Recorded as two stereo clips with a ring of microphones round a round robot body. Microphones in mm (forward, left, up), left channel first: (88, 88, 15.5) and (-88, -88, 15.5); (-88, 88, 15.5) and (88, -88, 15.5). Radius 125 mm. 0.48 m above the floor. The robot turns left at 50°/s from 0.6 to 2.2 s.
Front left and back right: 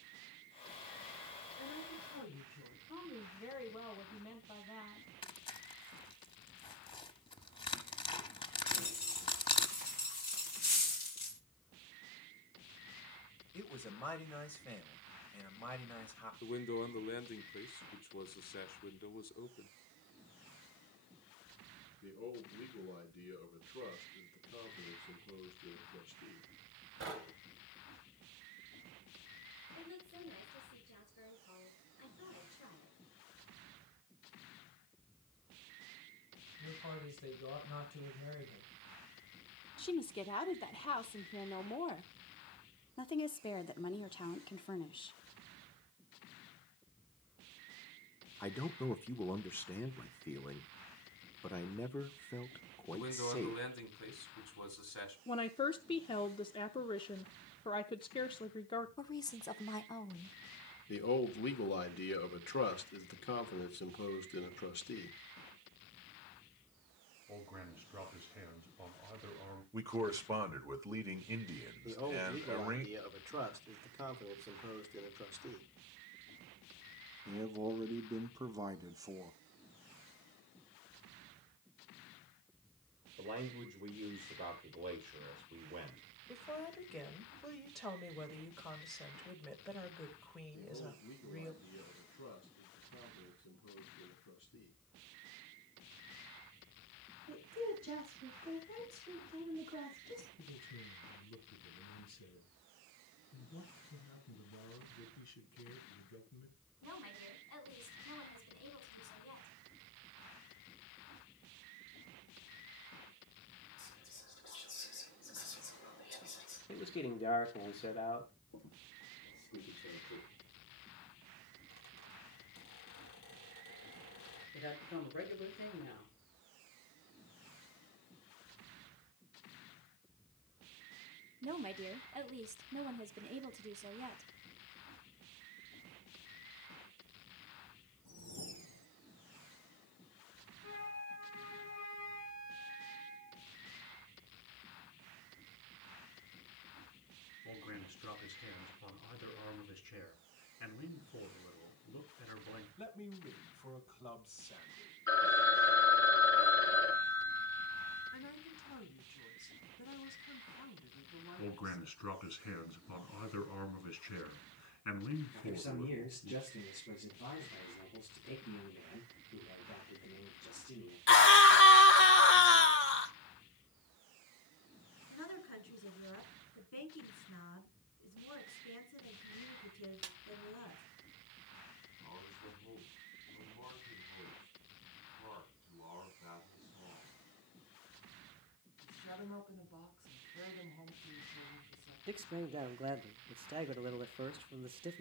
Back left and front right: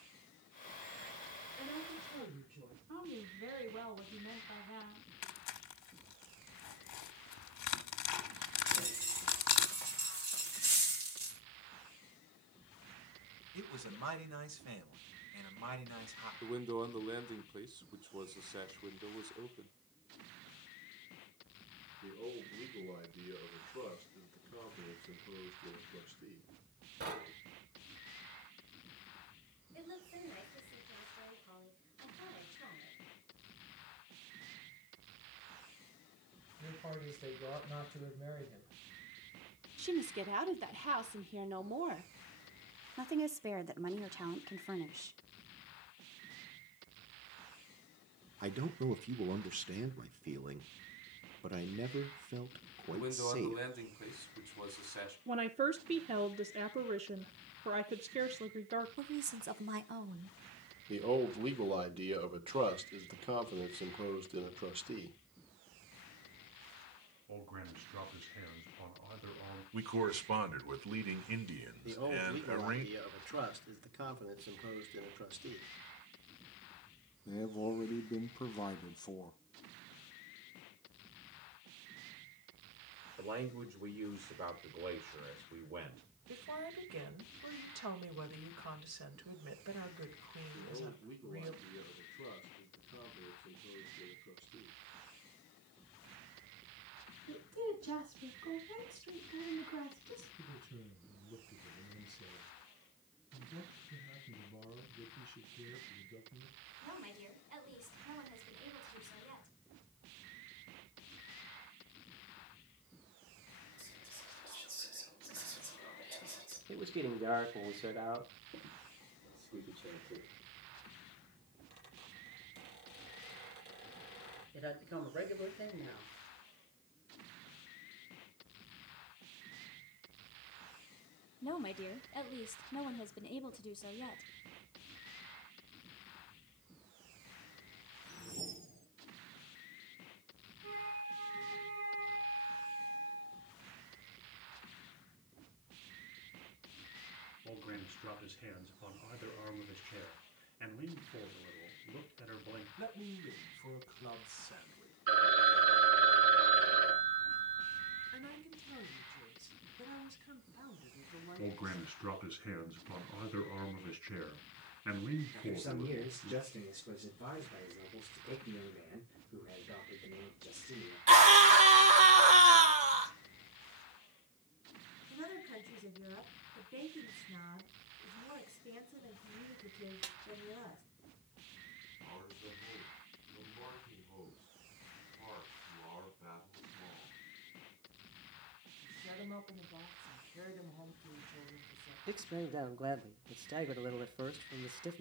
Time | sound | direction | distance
1.6 | a woman speaking | 40° left | 7.5 m
2.9 | a woman speaking | 20° right | 2.5 m
5.2 | tearing paper | 115° left | 1.0 m
8.7 | a dropped coin | 10° right | 7.5 m
13.5 | a man speaking | 40° right | 2.5 m
16.4 | a man speaking | 20° left | 0.9 m
22.0 | a man speaking | 5° right | 6.5 m
27.0 | knocking | 95° right | 2.5 m
29.7 | a woman speaking | 10° right | 8 m
36.6 | a man speaking | 30° left | 2.5 m
39.8 | a woman speaking | 5° right | 0.9 m
43.0 | a woman speaking | 15° left | 0.7 m
48.4 | a man speaking | 30° right | 0.7 m
52.9 | a man speaking | 10° left | 3.5 m
55.3 | a woman speaking | 5° right | 0.7 m
59.0 | a woman speaking | 25° right | 1.0 m
60.9 | a man speaking | 15° left | 1.5 m
67.3 | a man speaking | 55° right | 2.5 m
69.7 | a man speaking | 60° right | 1.6 m
71.8 | a man speaking | 60° right | 1.9 m
77.3 | a man speaking | 175° left | 0.7 m
83.2 | a man speaking | 85° right | 2 m
86.3 | a woman speaking | 45° right | 2.5 m
90.5 | a man speaking | straight ahead | 7 m
97.3 | a woman speaking | 15° right | 4 m
100.4 | a man speaking | 30° left | 4 m
106.8 | a woman speaking | 15° left | 5 m
113.8 | whispering | straight ahead | 6 m
116.7 | a man speaking | 5° left | 1.5 m
118.5 | a squeak | 5° left | 6.5 m
124.5 | a woman speaking | 10° right | 8 m
131.4 | a woman speaking | 170° right | 0.7 m
138.1 | a whoosh | 20° left | 9 m
140.6 | a flute | straight ahead | 2.5 m
147.4 | a man speaking | 10° left | 5 m
152.8 | a man speaking | 20° right | 3 m
155.1 | a phone ringing | 35° right | 3 m
158.1 | a woman speaking | straight ahead | 3 m
161.4 | a man speaking | 30° left | 4.5 m
165.3 | a man speaking | 5° right | 8 m
171.1 | a scream | 15° left | 1.5 m
175.1 | a woman speaking | 20° left | 7.5 m
180.0 | a snare drum | 90° right | 0.8 m
182.0 | a man speaking | 10° left | 5.5 m
188.8 | a woman speaking | 10° left | 6 m
192.1 | a man speaking | 95° right | 0.8 m